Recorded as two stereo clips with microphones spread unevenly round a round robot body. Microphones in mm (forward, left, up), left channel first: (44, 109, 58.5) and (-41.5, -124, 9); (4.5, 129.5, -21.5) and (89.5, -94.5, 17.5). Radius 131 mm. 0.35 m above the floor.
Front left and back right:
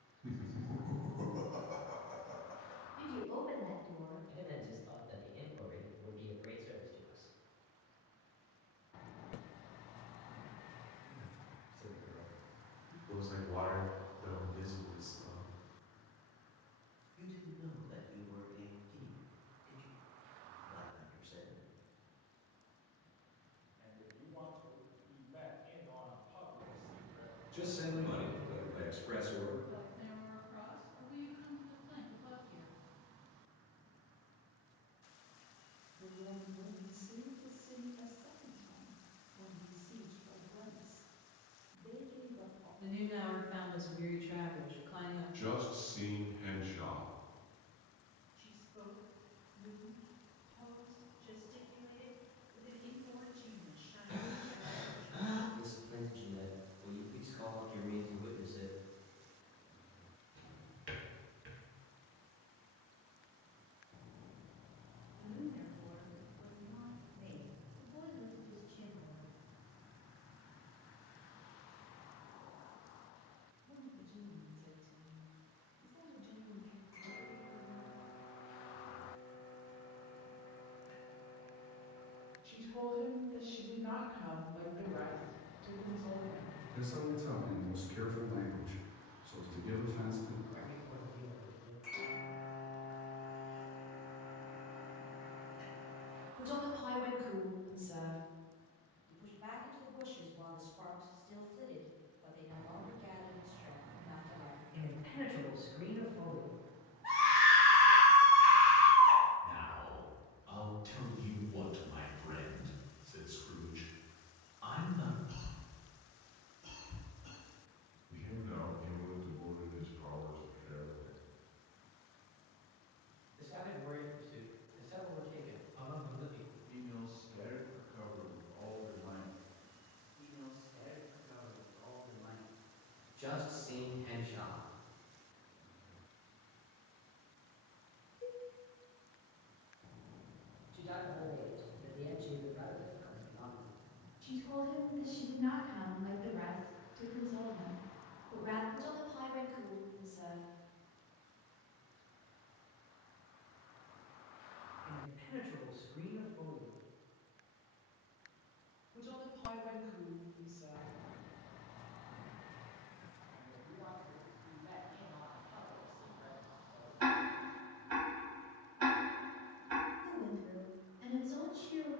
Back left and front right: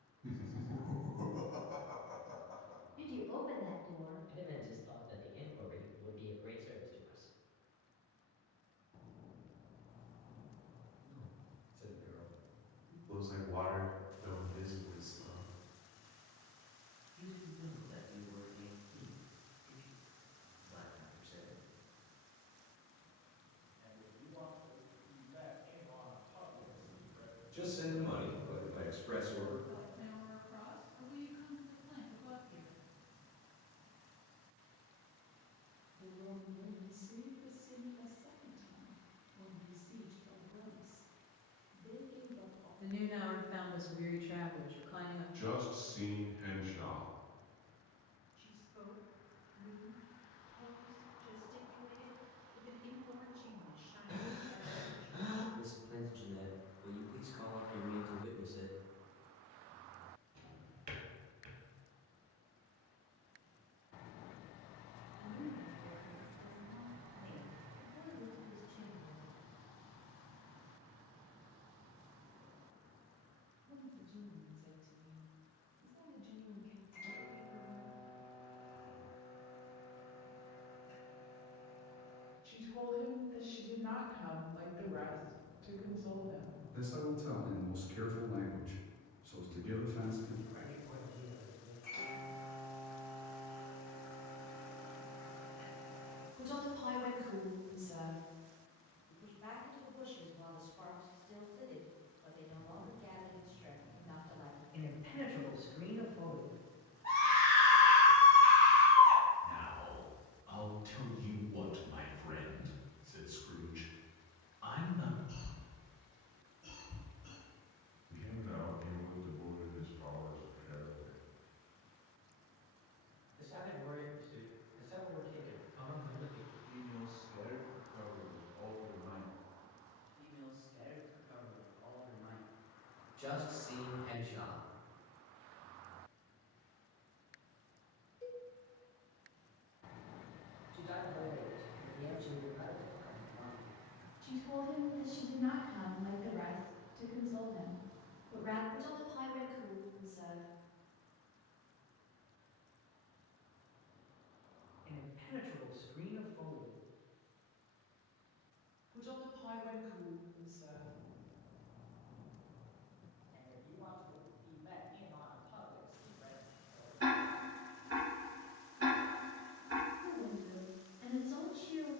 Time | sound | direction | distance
0.2 | laughter | 90° right | 1.9 m
3.0 | a woman speaking | 80° right | 1.7 m
4.3 | a man speaking | 90° right | 1.8 m
11.0 | a man speaking | 155° right | 1.7 m
13.1 | a man speaking | 40° right | 1.2 m
17.2 | a man speaking | 30° right | 1.5 m
23.8 | a man speaking | 50° right | 1.0 m
27.5 | a man speaking | 70° left | 1.2 m
29.7 | a woman speaking | 155° right | 1.8 m
35.9 | a woman speaking | 125° right | 1.0 m
42.8 | a woman speaking | 115° right | 1.2 m
45.3 | a man speaking | 160° right | 1.7 m
48.4 | a woman speaking | 165° right | 1.6 m
54.1 | breathing | 75° right | 1.7 m
55.5 | a man speaking | 115° right | 1.7 m
60.4 | a drawer | 65° right | 0.5 m
65.2 | a woman speaking | 115° left | 0.9 m
67.8 | a woman speaking | 115° left | 1.4 m
73.7 | a woman speaking | 140° right | 1.1 m
76.9 | a microwave | 155° left | 1.0 m
82.4 | a woman speaking | 170° left | 1.2 m
86.7 | a man speaking | 145° right | 1.5 m
90.4 | a man speaking | 75° right | 1.0 m
91.8 | a microwave | 175° right | 0.9 m
96.3 | a woman speaking | 165° right | 0.9 m
99.1 | a woman speaking | 160° right | 1.7 m
104.7 | a man speaking | 175° right | 1.8 m
107.0 | a scream | 120° right | 1.5 m
109.4 | a man speaking | 155° right | 1.3 m
115.3 | a cough | 120° right | 1.8 m
118.1 | a man speaking | 165° right | 1.8 m
123.4 | a man speaking | 135° right | 1.7 m
126.5 | a man speaking | 75° right | 1.8 m
130.0 | a man speaking | 100° right | 1.2 m
133.2 | a man speaking | 135° right | 0.8 m
138.2 | a cowbell | 55° left | 0.7 m
140.7 | a man speaking | 80° right | 1.6 m
144.2 | a woman speaking | 165° right | 1.8 m
148.7 | a woman speaking | 170° right | 1.1 m
154.8 | a man speaking | 65° left | 0.9 m
158.9 | a woman speaking | 85° left | 1.5 m
163.3 | a man speaking | 160° right | 1.1 m
167.0 | ticking | 120° right | 0.7 m
170.0 | a woman speaking | 165° right | 1.6 m